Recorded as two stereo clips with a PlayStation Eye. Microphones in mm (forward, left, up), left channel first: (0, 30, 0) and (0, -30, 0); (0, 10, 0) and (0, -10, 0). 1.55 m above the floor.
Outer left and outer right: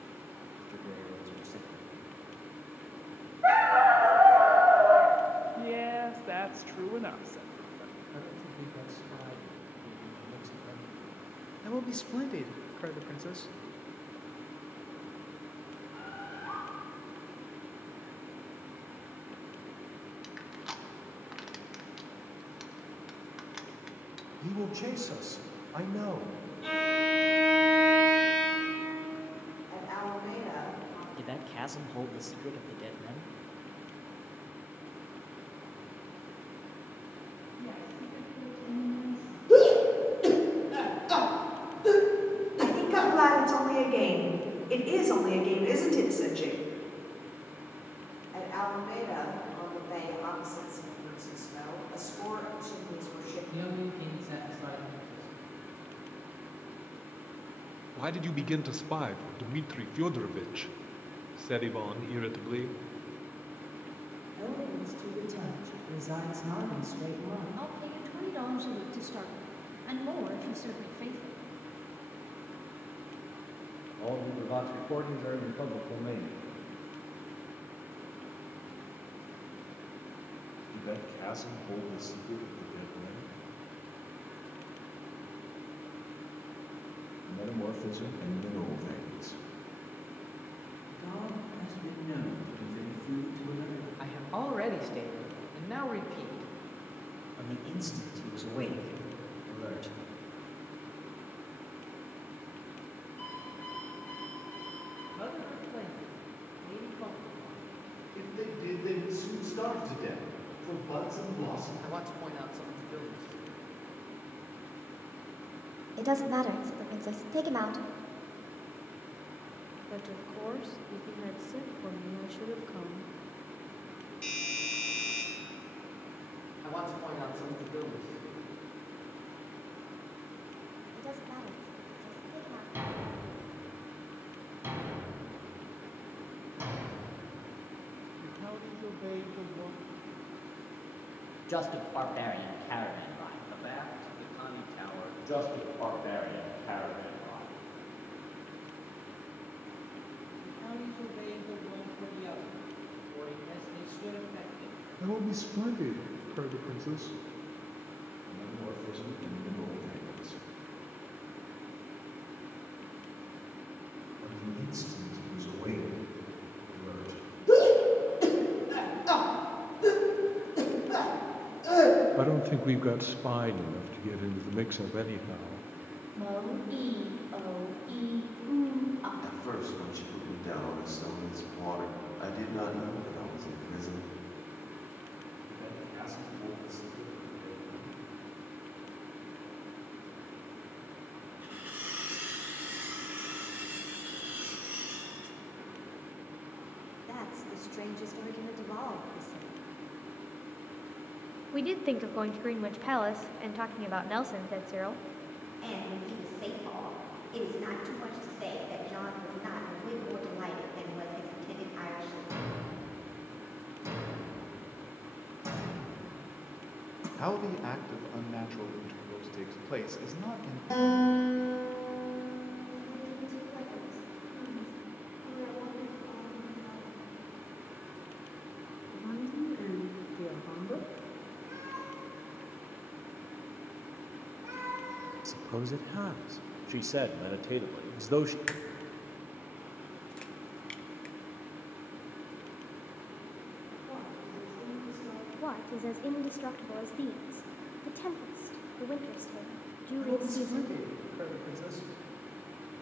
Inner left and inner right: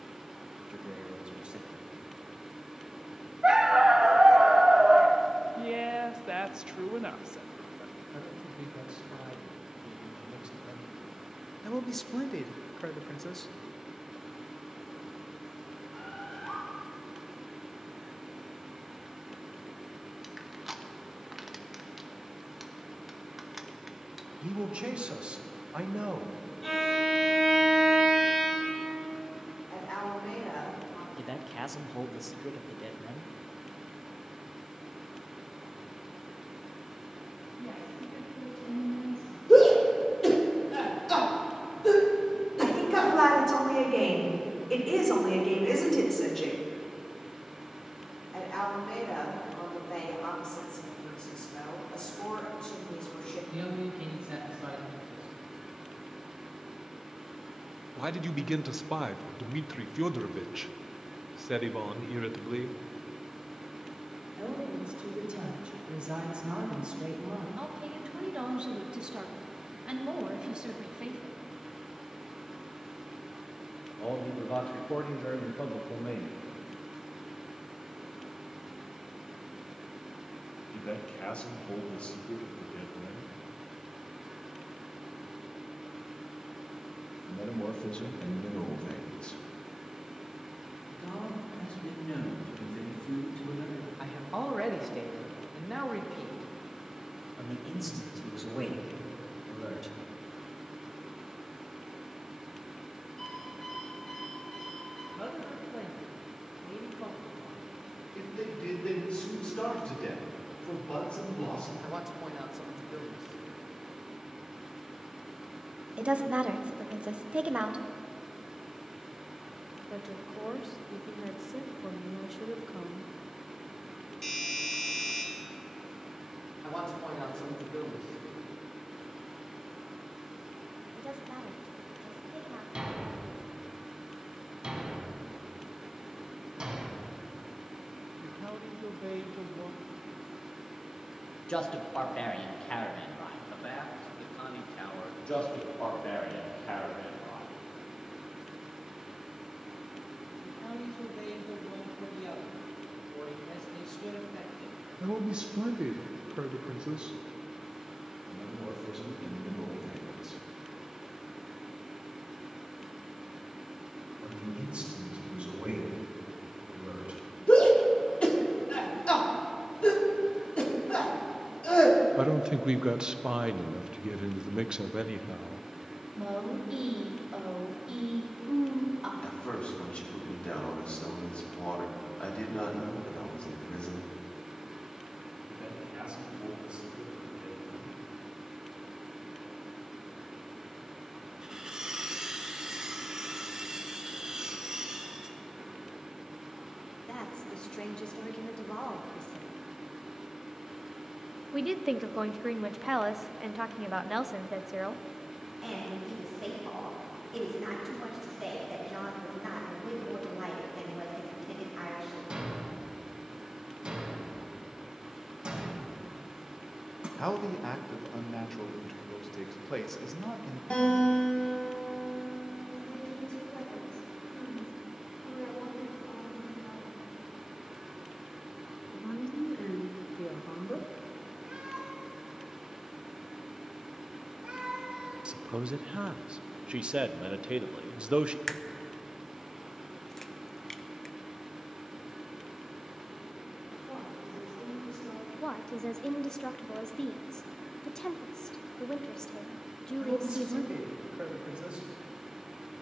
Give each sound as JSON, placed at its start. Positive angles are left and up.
{"t": 0.6, "sound": "a man speaking", "side_deg": -60, "distance_m": 1.7}
{"t": 3.4, "sound": "a dog barking", "side_deg": -40, "distance_m": 1.4}
{"t": 5.6, "sound": "a woman speaking", "side_deg": -40, "distance_m": 0.5}
{"t": 8.1, "sound": "a man speaking", "side_deg": -55, "distance_m": 1.4}
{"t": 11.6, "sound": "a man speaking", "side_deg": 15, "distance_m": 0.6}
{"t": 15.9, "sound": "a bird", "side_deg": 45, "distance_m": 5.0}
{"t": 20.2, "sound": "crushing", "side_deg": -10, "distance_m": 0.9}
{"t": 24.4, "sound": "a man speaking", "side_deg": -65, "distance_m": 1.2}
{"t": 26.6, "sound": "a violin", "side_deg": 0, "distance_m": 3.5}
{"t": 29.7, "sound": "a woman speaking", "side_deg": 85, "distance_m": 5.5}
{"t": 31.2, "sound": "a man speaking", "side_deg": 0, "distance_m": 0.7}
{"t": 37.6, "sound": "a woman speaking", "side_deg": 70, "distance_m": 2.5}
{"t": 39.5, "sound": "a shout", "side_deg": 5, "distance_m": 5.0}
{"t": 42.6, "sound": "a woman speaking", "side_deg": 15, "distance_m": 6.0}
{"t": 48.3, "sound": "a woman speaking", "side_deg": 50, "distance_m": 5.0}
{"t": 53.5, "sound": "a man speaking", "side_deg": -80, "distance_m": 3.0}
{"t": 58.0, "sound": "a man speaking", "side_deg": -15, "distance_m": 0.6}
{"t": 64.4, "sound": "a woman speaking", "side_deg": -65, "distance_m": 4.0}
{"t": 67.6, "sound": "a woman speaking", "side_deg": -50, "distance_m": 1.8}
{"t": 74.0, "sound": "a man speaking", "side_deg": 80, "distance_m": 0.9}
{"t": 80.7, "sound": "a man speaking", "side_deg": 80, "distance_m": 1.4}
{"t": 87.3, "sound": "a man speaking", "side_deg": 55, "distance_m": 1.4}
{"t": 90.9, "sound": "a man speaking", "side_deg": 70, "distance_m": 4.0}
{"t": 94.0, "sound": "a man speaking", "side_deg": 0, "distance_m": 1.5}
{"t": 97.4, "sound": "a man speaking", "side_deg": 0, "distance_m": 2.5}
{"t": 103.2, "sound": "an alarm clock", "side_deg": 35, "distance_m": 3.0}
{"t": 105.1, "sound": "a woman speaking", "side_deg": 25, "distance_m": 1.5}
{"t": 108.2, "sound": "a man speaking", "side_deg": 65, "distance_m": 5.0}
{"t": 111.8, "sound": "a man speaking", "side_deg": -15, "distance_m": 1.6}
{"t": 116.0, "sound": "a woman speaking", "side_deg": -75, "distance_m": 0.9}
{"t": 119.9, "sound": "a woman speaking", "side_deg": -5, "distance_m": 0.9}
{"t": 124.2, "sound": "a doorbell", "side_deg": 20, "distance_m": 6.0}
{"t": 126.6, "sound": "a man speaking", "side_deg": 45, "distance_m": 4.5}
{"t": 130.9, "sound": "a woman speaking", "side_deg": -60, "distance_m": 1.1}
{"t": 132.8, "sound": "a thud", "side_deg": -45, "distance_m": 1.9}
{"t": 138.2, "sound": "a man speaking", "side_deg": -55, "distance_m": 0.7}
{"t": 141.5, "sound": "a man speaking", "side_deg": 50, "distance_m": 1.4}
{"t": 143.5, "sound": "a man speaking", "side_deg": 75, "distance_m": 1.7}
{"t": 145.3, "sound": "a man speaking", "side_deg": 70, "distance_m": 4.0}
{"t": 150.4, "sound": "a man speaking", "side_deg": 30, "distance_m": 2.0}
{"t": 155.0, "sound": "a man speaking", "side_deg": -60, "distance_m": 0.8}
{"t": 158.3, "sound": "a man speaking", "side_deg": -20, "distance_m": 2.5}
{"t": 164.2, "sound": "a man speaking", "side_deg": -80, "distance_m": 5.0}
{"t": 167.5, "sound": "a shout", "side_deg": 80, "distance_m": 3.0}
{"t": 172.2, "sound": "a man speaking", "side_deg": -40, "distance_m": 0.7}
{"t": 176.2, "sound": "a woman speaking", "side_deg": -30, "distance_m": 3.5}
{"t": 179.2, "sound": "a man speaking", "side_deg": 80, "distance_m": 2.5}
{"t": 185.5, "sound": "a man speaking", "side_deg": -75, "distance_m": 3.5}
{"t": 191.4, "sound": "cutlery clinking", "side_deg": -35, "distance_m": 1.8}
{"t": 197.1, "sound": "a woman speaking", "side_deg": 50, "distance_m": 1.0}
{"t": 201.5, "sound": "a woman speaking", "side_deg": -10, "distance_m": 0.6}
{"t": 205.6, "sound": "a woman speaking", "side_deg": -5, "distance_m": 3.0}
{"t": 212.3, "sound": "a thud", "side_deg": -55, "distance_m": 3.0}
{"t": 217.2, "sound": "a man speaking", "side_deg": 15, "distance_m": 0.9}
{"t": 220.7, "sound": "a guitar", "side_deg": 70, "distance_m": 4.5}
{"t": 222.7, "sound": "a woman speaking", "side_deg": 60, "distance_m": 4.0}
{"t": 228.9, "sound": "a woman speaking", "side_deg": 35, "distance_m": 1.2}
{"t": 231.5, "sound": "a cat meowing", "side_deg": -65, "distance_m": 4.0}
{"t": 235.2, "sound": "a man speaking", "side_deg": -60, "distance_m": 0.5}
{"t": 238.5, "sound": "a crack", "side_deg": 15, "distance_m": 0.5}
{"t": 243.8, "sound": "a woman speaking", "side_deg": 40, "distance_m": 5.0}
{"t": 245.4, "sound": "a woman speaking", "side_deg": 30, "distance_m": 0.5}
{"t": 250.0, "sound": "a man speaking", "side_deg": -70, "distance_m": 3.0}